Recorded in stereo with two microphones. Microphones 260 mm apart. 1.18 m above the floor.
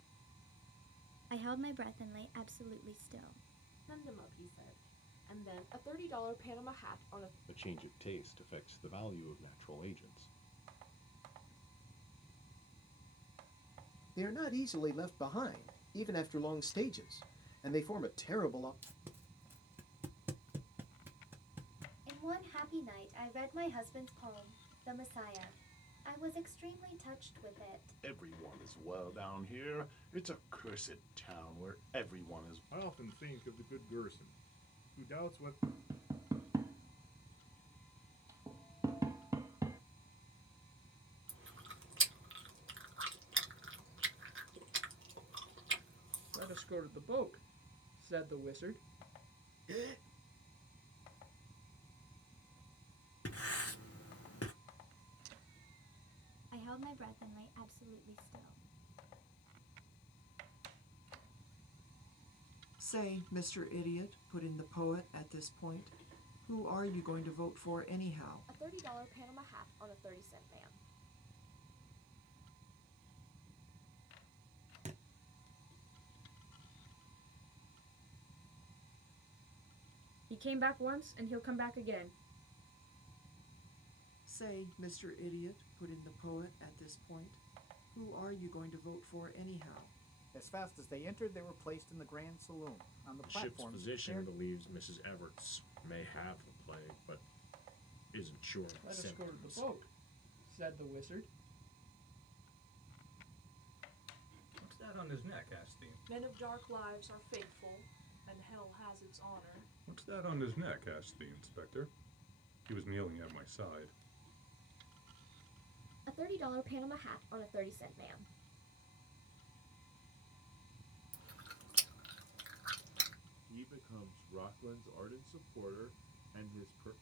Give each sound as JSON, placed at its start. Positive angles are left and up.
{"t": 1.3, "sound": "a woman speaking", "side_deg": -45, "distance_m": 0.6}
{"t": 3.9, "sound": "a woman speaking", "side_deg": 65, "distance_m": 0.9}
{"t": 5.7, "sound": "a woman speaking", "side_deg": 15, "distance_m": 1.3}
{"t": 7.5, "sound": "a man speaking", "side_deg": 25, "distance_m": 0.7}
{"t": 14.2, "sound": "a man speaking", "side_deg": 15, "distance_m": 1.0}
{"t": 18.8, "sound": "tape being pulled", "side_deg": -10, "distance_m": 1.0}
{"t": 22.1, "sound": "a woman speaking", "side_deg": -30, "distance_m": 2.0}
{"t": 28.0, "sound": "a man speaking", "side_deg": 5, "distance_m": 1.1}
{"t": 32.7, "sound": "a man speaking", "side_deg": 40, "distance_m": 0.9}
{"t": 35.6, "sound": "tapping", "side_deg": -10, "distance_m": 0.7}
{"t": 41.3, "sound": "chewing", "side_deg": -50, "distance_m": 1.2}
{"t": 46.4, "sound": "a woman speaking", "side_deg": -45, "distance_m": 0.9}
{"t": 49.7, "sound": "a gasp", "side_deg": -50, "distance_m": 0.7}
{"t": 53.2, "sound": "writing", "side_deg": 60, "distance_m": 0.9}
{"t": 56.5, "sound": "a woman speaking", "side_deg": -65, "distance_m": 1.3}
{"t": 62.8, "sound": "a woman speaking", "side_deg": 80, "distance_m": 0.9}
{"t": 68.5, "sound": "a woman speaking", "side_deg": -10, "distance_m": 1.0}
{"t": 74.8, "sound": "a thud", "side_deg": -25, "distance_m": 0.7}
{"t": 80.3, "sound": "a woman speaking", "side_deg": -45, "distance_m": 1.0}
{"t": 84.3, "sound": "a woman speaking", "side_deg": 50, "distance_m": 0.9}
{"t": 90.3, "sound": "a man speaking", "side_deg": 10, "distance_m": 0.9}
{"t": 93.2, "sound": "a man speaking", "side_deg": 55, "distance_m": 0.8}
{"t": 98.8, "sound": "a woman speaking", "side_deg": -30, "distance_m": 1.3}
{"t": 104.6, "sound": "a man speaking", "side_deg": -50, "distance_m": 1.9}
{"t": 106.1, "sound": "a woman speaking", "side_deg": -75, "distance_m": 1.8}
{"t": 109.9, "sound": "a man speaking", "side_deg": -50, "distance_m": 0.8}
{"t": 116.1, "sound": "a woman speaking", "side_deg": -45, "distance_m": 0.7}
{"t": 121.1, "sound": "chewing", "side_deg": -60, "distance_m": 1.0}
{"t": 123.5, "sound": "a man speaking", "side_deg": -75, "distance_m": 0.7}